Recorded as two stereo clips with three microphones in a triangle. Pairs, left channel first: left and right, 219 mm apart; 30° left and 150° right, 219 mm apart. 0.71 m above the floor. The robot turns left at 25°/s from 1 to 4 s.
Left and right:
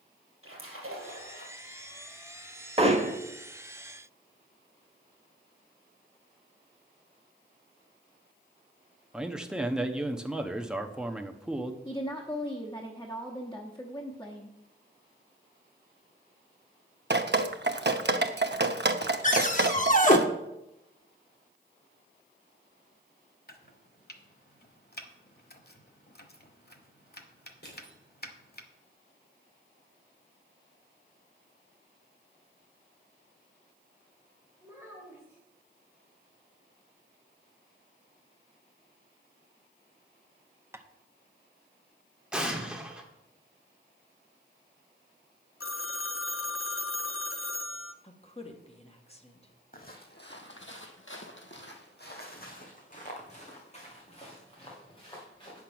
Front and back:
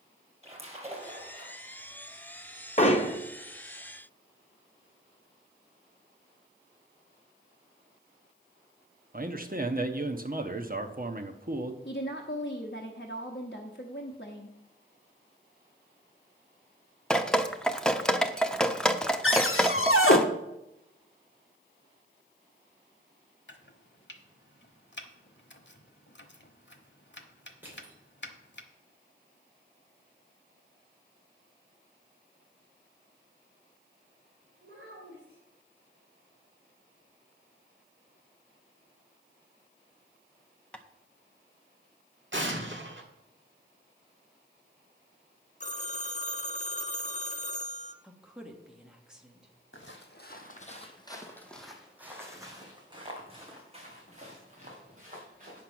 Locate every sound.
0.4 s a splash: 90° right, 3 m; by 1.5 s 100° right, 3 m
2.8 s hammering: 30° right, 1.0 m; by 3.2 s 40° right, 1.0 m
9.1 s a man speaking: 175° right, 0.8 m
11.8 s a woman speaking: 25° left, 0.9 m
17.1 s dripping: 55° right, 0.7 m
19.2 s a cupboard door: 40° left, 1.0 m
23.5 s chopping: 55° left, 0.9 m
27.6 s crushing: 130° left, 3 m
34.6 s a child speaking: 170° right, 2.5 m
40.7 s tapping: 45° right, 0.6 m
42.3 s an explosion: 175° right, 1.3 m
45.6 s a phone ringing: 80° left, 0.6 m
48.0 s a woman speaking: 125° left, 1.3 m
49.7 s footsteps: 45° left, 1.6 m; by 55.6 s 160° left, 4.5 m